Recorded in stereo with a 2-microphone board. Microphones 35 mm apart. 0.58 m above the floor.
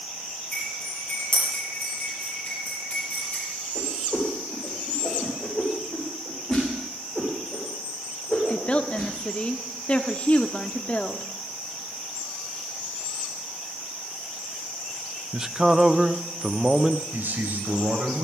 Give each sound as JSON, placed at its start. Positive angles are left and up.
{"t": 0.5, "sound": "cutlery clinking", "side_deg": 30, "distance_m": 9.5}
{"t": 3.8, "sound": "a whoosh", "side_deg": 10, "distance_m": 7.0}
{"t": 8.5, "sound": "a woman speaking", "side_deg": 40, "distance_m": 0.8}
{"t": 15.3, "sound": "a man speaking", "side_deg": -20, "distance_m": 0.6}
{"t": 17.1, "sound": "a man speaking", "side_deg": -70, "distance_m": 3.0}